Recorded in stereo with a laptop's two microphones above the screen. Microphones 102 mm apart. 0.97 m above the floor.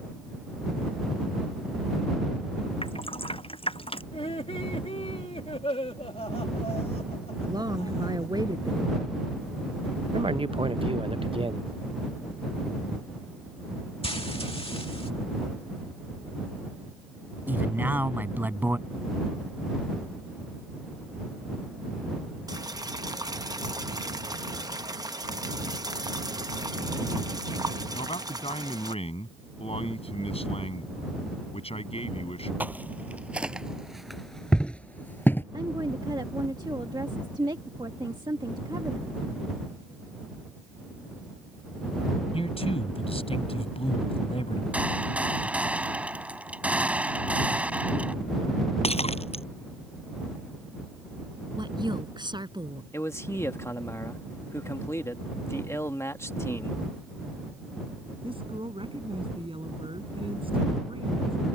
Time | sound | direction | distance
2.8 | dripping | 65° left (ahead or behind) | ?
4.1 | laughter | 70° left (ahead or behind) | ?
7.4 | a woman speaking | 40° right (ahead or behind) | ?
10.1 | a man speaking | 60° right (ahead or behind) | ?
14.0 | frying | 65° left (ahead or behind) | ?
17.5 | a man speaking | 20° right (ahead or behind) | ?
22.5 | boiling | 40° right (ahead or behind) | ?
27.9 | a man speaking | 75° left (ahead or behind) | ?
32.6 | footsteps | 15° right (ahead or behind) | ?
35.5 | a woman speaking | 45° right (ahead or behind) | ?
42.3 | a man speaking | 70° left (ahead or behind) | ?
44.7 | a gunshot | 15° right (ahead or behind) | ?
48.8 | breaking glass | 80° left | ?
51.5 | a woman speaking | 45° right (ahead or behind) | ?
52.9 | a man speaking | 25° left (ahead or behind) | ?
58.2 | a woman speaking | 60° right (ahead or behind) | ?